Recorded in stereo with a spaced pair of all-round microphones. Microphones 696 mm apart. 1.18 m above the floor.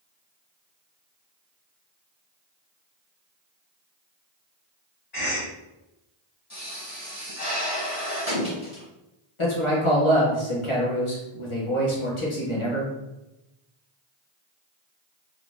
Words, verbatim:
That's what I call love, said Caderousse, with a voice more tipsy than ever.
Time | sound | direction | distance
5.1 | a cough | 75° left (ahead or behind) | 1.9 m
6.5 | a pop | 45° left (ahead or behind) | 1.7 m
9.4 | a man speaking | 45° left (ahead or behind) | 1.1 m